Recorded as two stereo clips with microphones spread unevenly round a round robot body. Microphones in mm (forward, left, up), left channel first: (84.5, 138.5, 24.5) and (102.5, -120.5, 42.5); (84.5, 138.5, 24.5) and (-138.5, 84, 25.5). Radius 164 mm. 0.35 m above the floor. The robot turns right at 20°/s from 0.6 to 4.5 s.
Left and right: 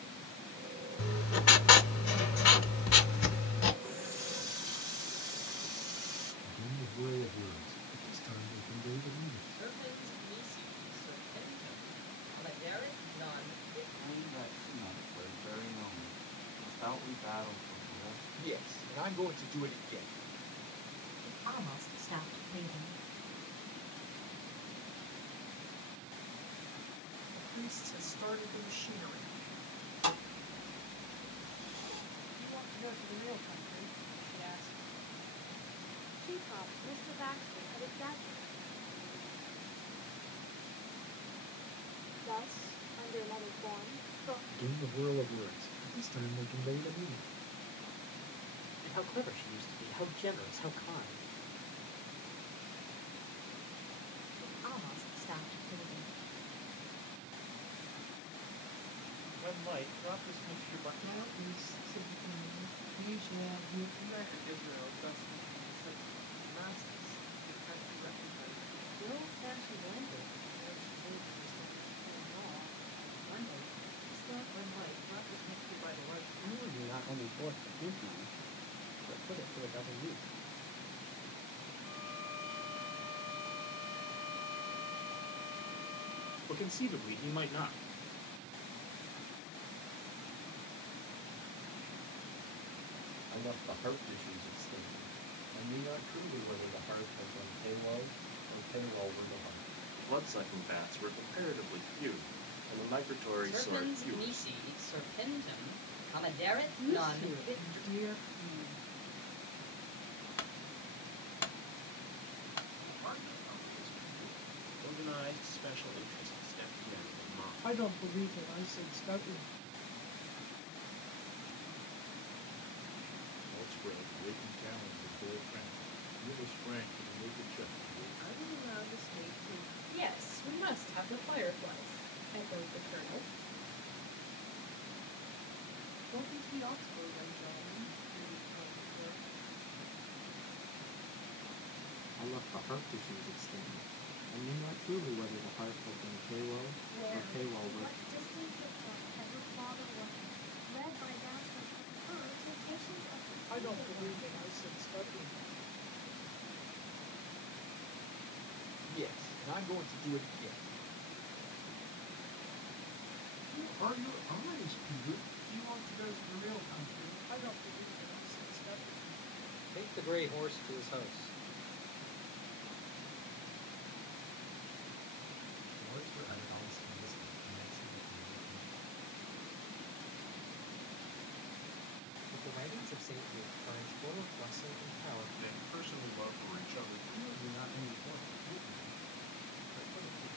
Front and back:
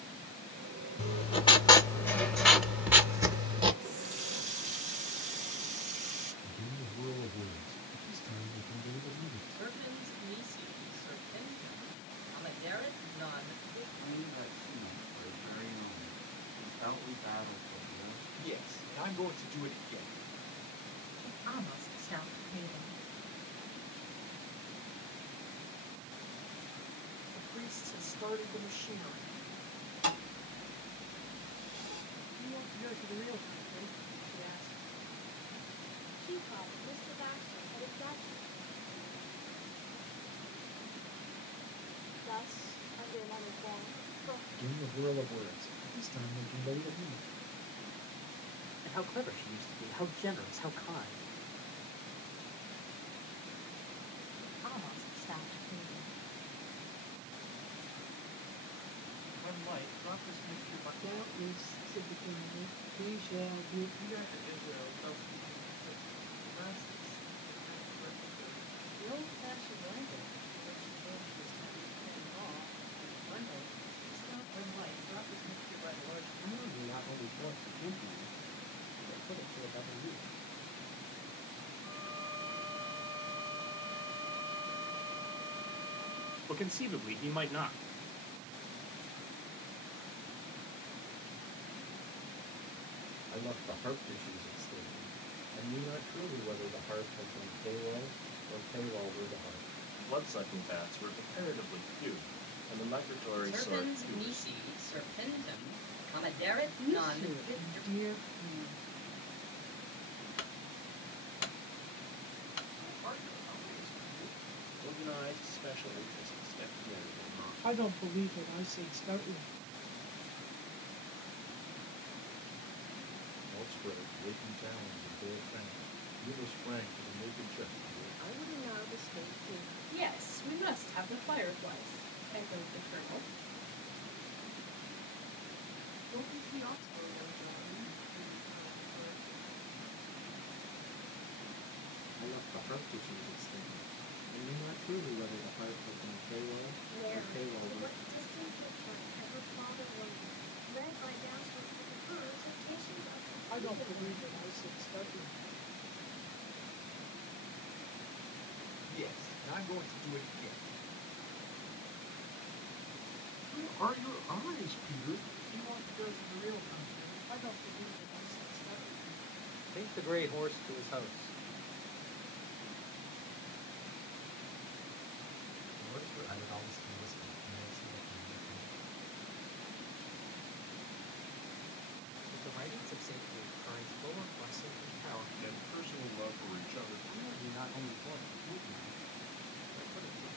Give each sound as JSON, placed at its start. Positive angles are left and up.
{"t": 1.0, "sound": "writing", "azimuth_deg": 75, "distance_m": 0.8}
{"t": 3.8, "sound": "a running tap", "azimuth_deg": -170, "distance_m": 0.6}
{"t": 6.4, "sound": "a man speaking", "azimuth_deg": -100, "distance_m": 2.5}
{"t": 9.5, "sound": "a man speaking", "azimuth_deg": -150, "distance_m": 1.9}
{"t": 13.9, "sound": "a man speaking", "azimuth_deg": -160, "distance_m": 2.0}
{"t": 18.4, "sound": "a man speaking", "azimuth_deg": -20, "distance_m": 1.1}
{"t": 21.2, "sound": "a woman speaking", "azimuth_deg": -25, "distance_m": 1.9}
{"t": 27.4, "sound": "a woman speaking", "azimuth_deg": -95, "distance_m": 1.9}
{"t": 30.0, "sound": "a thud", "azimuth_deg": -110, "distance_m": 1.8}
{"t": 32.4, "sound": "a man speaking", "azimuth_deg": -15, "distance_m": 1.5}
{"t": 36.2, "sound": "a woman speaking", "azimuth_deg": 30, "distance_m": 0.8}
{"t": 42.2, "sound": "a woman speaking", "azimuth_deg": -5, "distance_m": 0.9}
{"t": 44.5, "sound": "a man speaking", "azimuth_deg": -115, "distance_m": 1.2}
{"t": 48.8, "sound": "a man speaking", "azimuth_deg": 75, "distance_m": 1.0}
{"t": 54.4, "sound": "a woman speaking", "azimuth_deg": -30, "distance_m": 1.3}
{"t": 59.4, "sound": "a man speaking", "azimuth_deg": -30, "distance_m": 1.4}
{"t": 61.0, "sound": "a woman speaking", "azimuth_deg": -100, "distance_m": 1.7}
{"t": 64.0, "sound": "a woman speaking", "azimuth_deg": -55, "distance_m": 1.1}
{"t": 69.0, "sound": "a woman speaking", "azimuth_deg": -120, "distance_m": 1.2}
{"t": 74.5, "sound": "a man speaking", "azimuth_deg": -100, "distance_m": 1.1}
{"t": 76.4, "sound": "a man speaking", "azimuth_deg": -15, "distance_m": 1.1}
{"t": 81.8, "sound": "a violin", "azimuth_deg": -140, "distance_m": 1.2}
{"t": 86.5, "sound": "a man speaking", "azimuth_deg": 115, "distance_m": 1.0}
{"t": 93.3, "sound": "a man speaking", "azimuth_deg": -80, "distance_m": 1.6}
{"t": 100.0, "sound": "a man speaking", "azimuth_deg": -55, "distance_m": 1.3}
{"t": 103.4, "sound": "a man speaking", "azimuth_deg": -115, "distance_m": 2.0}
{"t": 106.8, "sound": "a woman speaking", "azimuth_deg": -155, "distance_m": 0.8}
{"t": 110.4, "sound": "a clunk", "azimuth_deg": 15, "distance_m": 1.0}
{"t": 112.8, "sound": "a man speaking", "azimuth_deg": -105, "distance_m": 2.5}
{"t": 114.8, "sound": "a man speaking", "azimuth_deg": -95, "distance_m": 1.2}
{"t": 117.6, "sound": "a woman speaking", "azimuth_deg": 160, "distance_m": 0.9}
{"t": 123.5, "sound": "a man speaking", "azimuth_deg": 175, "distance_m": 1.4}
{"t": 128.2, "sound": "a woman speaking", "azimuth_deg": 130, "distance_m": 1.6}
{"t": 129.9, "sound": "a woman speaking", "azimuth_deg": -145, "distance_m": 1.2}
{"t": 136.1, "sound": "a woman speaking", "azimuth_deg": -120, "distance_m": 1.7}
{"t": 142.2, "sound": "a man speaking", "azimuth_deg": 5, "distance_m": 1.2}
{"t": 146.9, "sound": "a woman speaking", "azimuth_deg": -160, "distance_m": 2.5}
{"t": 153.5, "sound": "a woman speaking", "azimuth_deg": 45, "distance_m": 1.1}
{"t": 158.9, "sound": "a man speaking", "azimuth_deg": -20, "distance_m": 1.0}
{"t": 163.5, "sound": "a man speaking", "azimuth_deg": 90, "distance_m": 1.7}
{"t": 165.5, "sound": "a man speaking", "azimuth_deg": -105, "distance_m": 2.5}
{"t": 167.3, "sound": "a woman speaking", "azimuth_deg": -80, "distance_m": 1.6}
{"t": 169.8, "sound": "a man speaking", "azimuth_deg": 85, "distance_m": 0.9}
{"t": 175.8, "sound": "a man speaking", "azimuth_deg": -105, "distance_m": 2.5}
{"t": 182.3, "sound": "a man speaking", "azimuth_deg": -85, "distance_m": 1.2}
{"t": 185.4, "sound": "a man speaking", "azimuth_deg": -95, "distance_m": 1.3}
{"t": 187.1, "sound": "a man speaking", "azimuth_deg": 120, "distance_m": 1.3}